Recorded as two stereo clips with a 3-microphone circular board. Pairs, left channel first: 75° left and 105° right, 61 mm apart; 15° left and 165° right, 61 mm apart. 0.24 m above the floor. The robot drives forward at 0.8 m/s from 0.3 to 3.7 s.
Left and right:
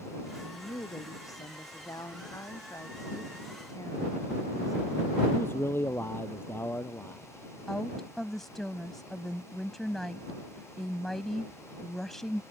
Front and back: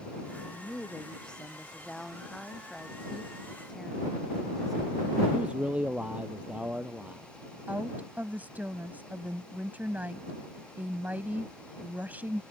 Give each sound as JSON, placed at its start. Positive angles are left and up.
{"t": 0.3, "sound": "a woman speaking", "azimuth_deg": 90}
{"t": 5.3, "sound": "a man speaking", "azimuth_deg": 125}
{"t": 7.7, "sound": "a woman speaking", "azimuth_deg": 155}